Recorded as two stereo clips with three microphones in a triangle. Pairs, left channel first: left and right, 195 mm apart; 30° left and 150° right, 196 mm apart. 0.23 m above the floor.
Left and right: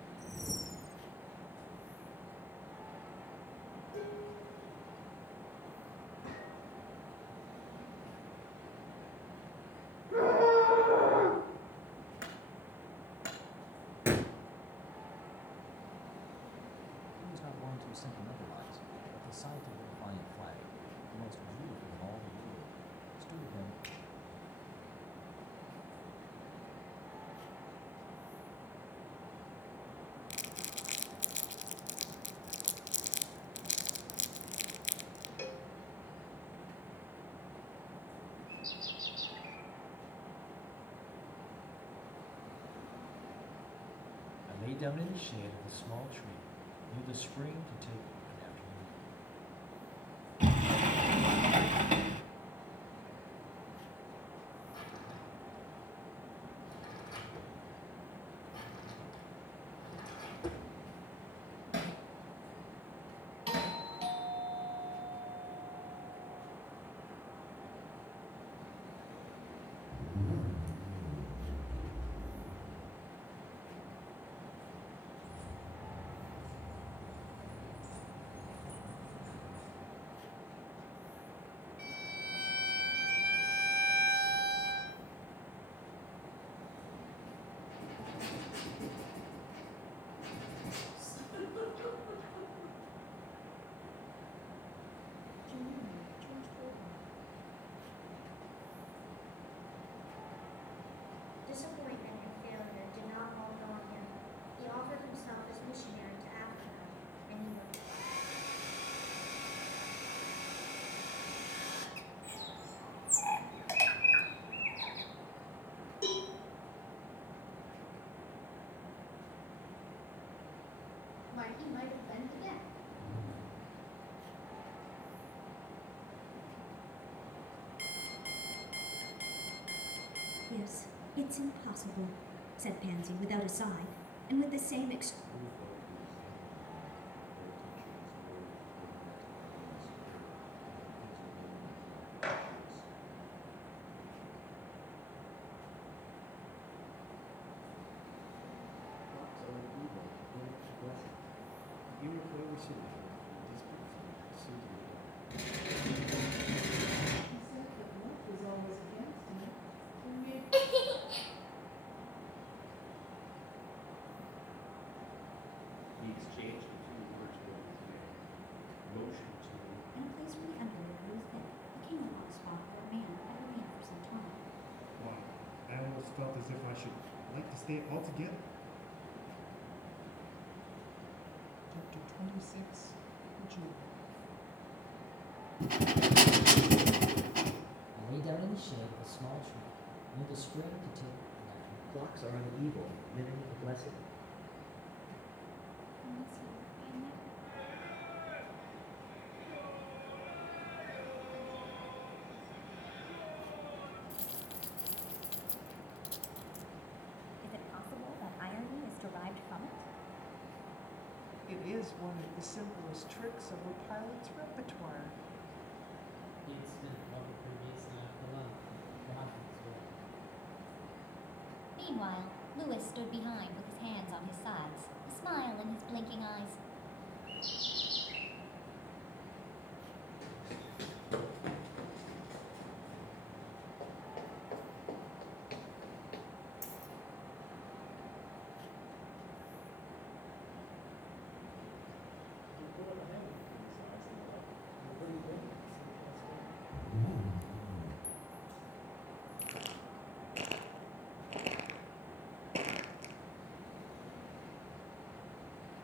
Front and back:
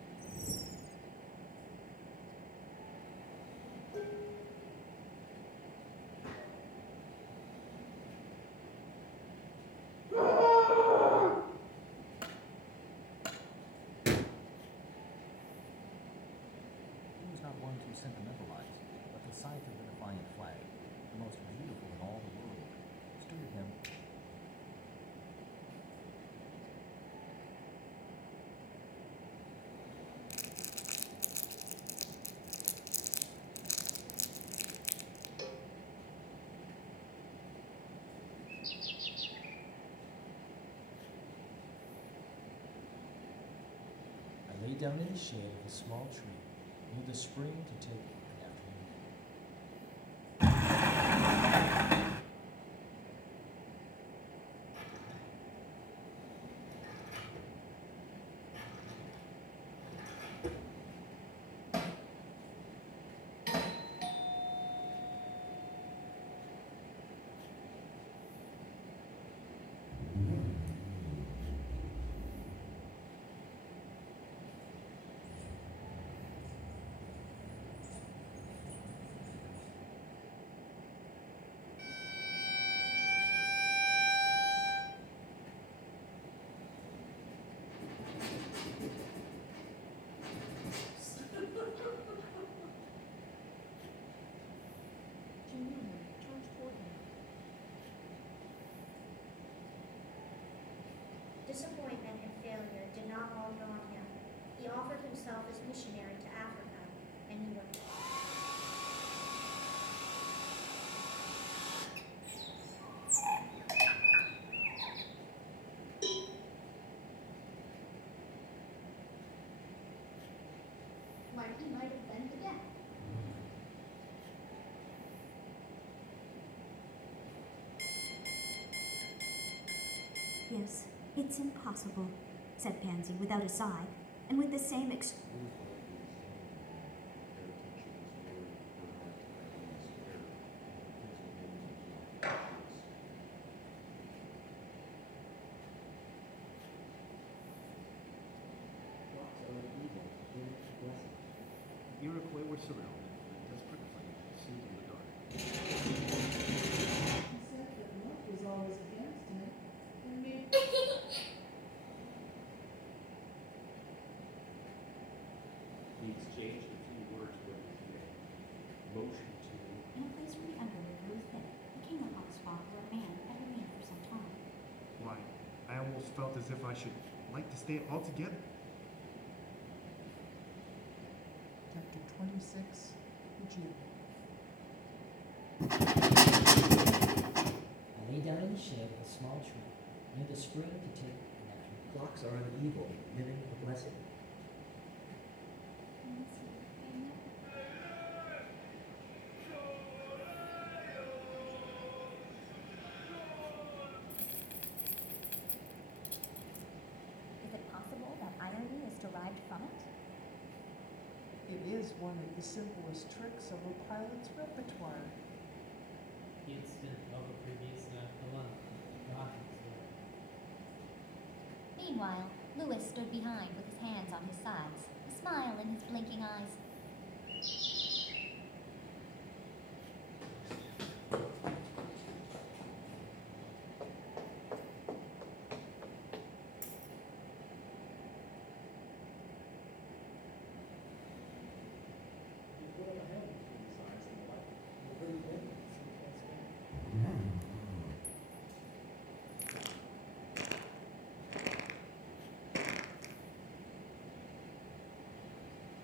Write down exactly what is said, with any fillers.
Sentimentalized, but the sight of the defiant flag, the most beautiful in all the world, stirred him. I lay down in the shade of a small tree near the spring to take an afternoon. Disappointment and failure did not alter on him. He offered himself as missionary to Africa, and he went. Why, he might have been again. Yes. It's impossible, said Pansy without a sigh, and with the same ex- Iroquois were surrounded in districts soon to be done. He said that luck was always against him. He exchanged a few words with his man. Motion to. In a place where the underwood grew thick, he came upon a spot where a man had remained for some time. Why, I almost felt as if I should like to stay altogether. Chapter twenty-six, The Jewel. I lay down in the shade of a small tree near the spring to take an afternoon. Clocks are an evil, living a blessing. Is it possible that irony is derived from it? It is one of the simplest tricks of a pilot's repertoire. Meanwhile, Louis stood behind with his hands on his sides, a smile in his blinking eyes.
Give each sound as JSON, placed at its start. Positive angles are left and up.
{"t": 0.2, "sound": "a whoosh", "azimuth_deg": 180, "distance_m": 0.8}
{"t": 3.9, "sound": "dishes clattering", "azimuth_deg": 85, "distance_m": 8.5}
{"t": 6.2, "sound": "a gunshot", "azimuth_deg": 65, "distance_m": 6.5}
{"t": 10.1, "sound": "a scream", "azimuth_deg": -95, "distance_m": 4.0}
{"t": 12.2, "sound": "a clunk", "azimuth_deg": -85, "distance_m": 3.5}
{"t": 14.1, "sound": "a gunshot", "azimuth_deg": -170, "distance_m": 0.9}
{"t": 17.2, "sound": "a man speaking", "azimuth_deg": 80, "distance_m": 0.9}
{"t": 23.8, "sound": "a finger snap", "azimuth_deg": -170, "distance_m": 3.5}
{"t": 30.3, "sound": "crumpling", "azimuth_deg": 105, "distance_m": 0.5}
{"t": 35.4, "sound": "a cowbell", "azimuth_deg": 160, "distance_m": 0.9}
{"t": 38.5, "sound": "a bird", "azimuth_deg": -155, "distance_m": 1.5}
{"t": 44.5, "sound": "a man speaking", "azimuth_deg": 165, "distance_m": 1.3}
{"t": 50.4, "sound": "a sliding door", "azimuth_deg": -80, "distance_m": 0.8}
{"t": 54.7, "sound": "a drawer", "azimuth_deg": 160, "distance_m": 3.0}
{"t": 61.7, "sound": "hammering", "azimuth_deg": -75, "distance_m": 3.0}
{"t": 63.5, "sound": "a doorbell", "azimuth_deg": -140, "distance_m": 2.5}
{"t": 69.9, "sound": "a zipper", "azimuth_deg": -155, "distance_m": 2.5}
{"t": 75.2, "sound": "keys jangling", "azimuth_deg": 70, "distance_m": 8.5}
{"t": 81.8, "sound": "a violin", "azimuth_deg": -125, "distance_m": 2.0}
{"t": 87.6, "sound": "breathing", "azimuth_deg": 60, "distance_m": 10.0}
{"t": 91.0, "sound": "a giggle", "azimuth_deg": 90, "distance_m": 8.5}
{"t": 95.5, "sound": "a woman speaking", "azimuth_deg": -55, "distance_m": 2.0}
{"t": 101.5, "sound": "a woman speaking", "azimuth_deg": 120, "distance_m": 5.0}
{"t": 107.7, "sound": "a hair dryer", "azimuth_deg": 85, "distance_m": 1.8}
{"t": 112.0, "sound": "a bird", "azimuth_deg": 155, "distance_m": 0.9}
{"t": 116.0, "sound": "a cowbell", "azimuth_deg": 50, "distance_m": 4.0}
{"t": 121.3, "sound": "a woman speaking", "azimuth_deg": 70, "distance_m": 8.5}
{"t": 122.8, "sound": "a whoosh", "azimuth_deg": 70, "distance_m": 7.5}
{"t": 127.8, "sound": "an alarm clock", "azimuth_deg": -170, "distance_m": 2.5}
{"t": 130.5, "sound": "a woman speaking", "azimuth_deg": -75, "distance_m": 1.5}
{"t": 135.2, "sound": "a man speaking", "azimuth_deg": -65, "distance_m": 3.5}
{"t": 142.2, "sound": "a gunshot", "azimuth_deg": 5, "distance_m": 3.0}
{"t": 149.1, "sound": "a man speaking", "azimuth_deg": 170, "distance_m": 2.5}
{"t": 151.9, "sound": "a man speaking", "azimuth_deg": -70, "distance_m": 2.5}
{"t": 155.3, "sound": "dishes clattering", "azimuth_deg": 85, "distance_m": 2.5}
{"t": 157.3, "sound": "a woman speaking", "azimuth_deg": 75, "distance_m": 2.5}
{"t": 160.5, "sound": "a giggle", "azimuth_deg": 175, "distance_m": 4.0}
{"t": 166.0, "sound": "a man speaking", "azimuth_deg": 95, "distance_m": 6.5}
{"t": 169.9, "sound": "a woman speaking", "azimuth_deg": 65, "distance_m": 2.0}
{"t": 175.0, "sound": "a man speaking", "azimuth_deg": -60, "distance_m": 2.5}
{"t": 181.7, "sound": "a woman speaking", "azimuth_deg": -95, "distance_m": 1.5}
{"t": 185.6, "sound": "breathing", "azimuth_deg": -80, "distance_m": 1.0}
{"t": 187.9, "sound": "a man speaking", "azimuth_deg": -140, "distance_m": 1.7}
{"t": 191.9, "sound": "a man speaking", "azimuth_deg": -175, "distance_m": 3.5}
{"t": 196.0, "sound": "a woman speaking", "azimuth_deg": 180, "distance_m": 3.5}
{"t": 197.4, "sound": "singing", "azimuth_deg": -80, "distance_m": 3.5}
{"t": 204.1, "sound": "keys jangling", "azimuth_deg": 100, "distance_m": 0.7}
{"t": 207.4, "sound": "a woman speaking", "azimuth_deg": 40, "distance_m": 0.9}
{"t": 211.5, "sound": "a woman speaking", "azimuth_deg": -5, "distance_m": 1.5}
{"t": 216.5, "sound": "a man speaking", "azimuth_deg": 160, "distance_m": 3.5}
{"t": 221.8, "sound": "a woman speaking", "azimuth_deg": 70, "distance_m": 1.2}
{"t": 227.3, "sound": "a bird", "azimuth_deg": 30, "distance_m": 5.0}
{"t": 230.2, "sound": "running footsteps", "azimuth_deg": 130, "distance_m": 3.0}
{"t": 233.8, "sound": "footsteps", "azimuth_deg": 135, "distance_m": 3.0}
{"t": 236.6, "sound": "a dropped coin", "azimuth_deg": -165, "distance_m": 2.5}
{"t": 242.6, "sound": "a man speaking", "azimuth_deg": 65, "distance_m": 9.5}
{"t": 246.7, "sound": "a zipper", "azimuth_deg": 125, "distance_m": 1.4}
{"t": 248.0, "sound": "a rattle", "azimuth_deg": 175, "distance_m": 4.0}
{"t": 249.4, "sound": "a crack", "azimuth_deg": -145, "distance_m": 1.0}